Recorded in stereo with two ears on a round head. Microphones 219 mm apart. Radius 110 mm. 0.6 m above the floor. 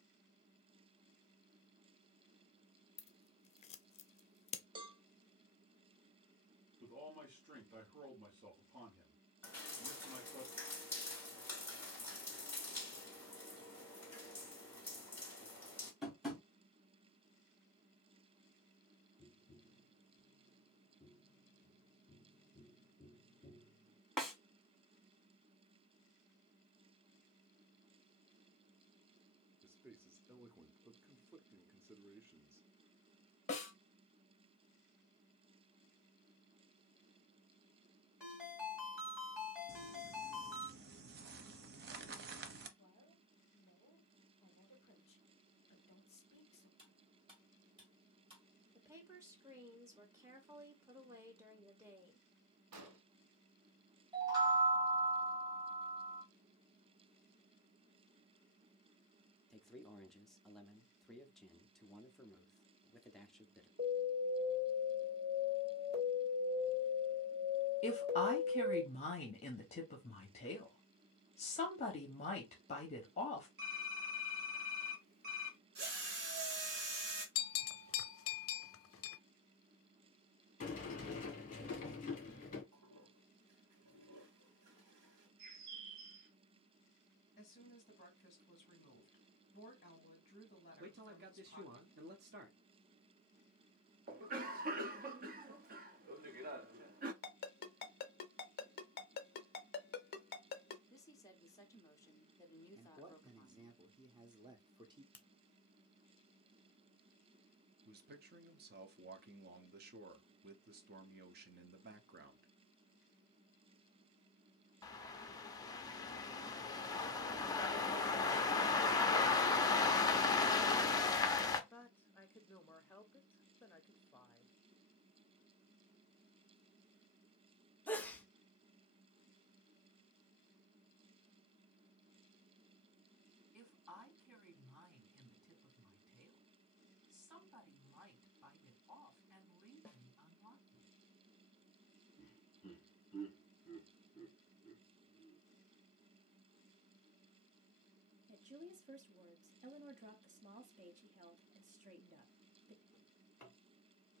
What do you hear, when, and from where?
3.0 s scissors: 25° left (ahead or behind), 0.6 m
4.8 s a cowbell: 20° right (ahead or behind), 0.6 m
6.8 s a man speaking: 30° right (ahead or behind), 1.4 m
9.4 s dripping: 10° left (ahead or behind), 2.5 m
16.0 s tapping: centre (ahead or behind), 2 m
19.2 s tapping: 15° left (ahead or behind), 1.3 m
24.2 s a snare drum: centre (ahead or behind), 1.1 m
29.6 s a man speaking: 10° right (ahead or behind), 0.7 m
33.5 s a snare drum: 30° left (ahead or behind), 1.7 m
38.2 s a ringtone: 5° right (ahead or behind), 2.5 m
39.7 s crumpling: 45° right (ahead or behind), 0.7 m
42.8 s a woman speaking: 25° left (ahead or behind), 2 m
46.8 s cutlery clinking: 20° right (ahead or behind), 2.0 m
48.8 s a woman speaking: 10° right (ahead or behind), 1.0 m
52.7 s an explosion: 70° right (ahead or behind), 1.3 m
54.1 s a chime: 15° right (ahead or behind), 1.2 m
59.5 s a man speaking: centre (ahead or behind), 0.7 m
63.8 s an alarm: 45° right (ahead or behind), 1.8 m
67.8 s a woman speaking: 30° left (ahead or behind), 1.2 m
73.6 s typing on a keyboard: 40° right (ahead or behind), 1.7 m
75.8 s a drill: 60° right (ahead or behind), 1.8 m
77.3 s a bell: 55° left (ahead or behind), 0.5 m
80.6 s a sliding door: 35° left (ahead or behind), 2.5 m
82.7 s a toilet flushing: 70° right (ahead or behind), 1.5 m
85.4 s a bird: 80° right, 1.2 m
87.4 s a woman speaking: 30° left (ahead or behind), 2.5 m
90.8 s a man speaking: 45° right (ahead or behind), 0.7 m
94.1 s a cough: 35° right (ahead or behind), 0.6 m
97.2 s a ringtone: 40° left (ahead or behind), 0.7 m
100.9 s a woman speaking: 15° left (ahead or behind), 1.0 m
102.8 s a man speaking: 20° right (ahead or behind), 0.9 m
105.1 s a finger snap: 5° left (ahead or behind), 0.8 m
107.8 s a man speaking: 40° right (ahead or behind), 0.8 m
114.8 s a bird: 15° left (ahead or behind), 0.6 m
121.7 s a woman speaking: 10° left (ahead or behind), 0.6 m
127.9 s a sneeze: 5° left (ahead or behind), 0.7 m
133.5 s a woman speaking: centre (ahead or behind), 3 m
139.8 s a snare drum: 5° left (ahead or behind), 0.8 m
142.2 s laughter: 30° left (ahead or behind), 2 m
148.3 s a woman speaking: 30° right (ahead or behind), 0.8 m
152.9 s a drawer: 5° left (ahead or behind), 2.5 m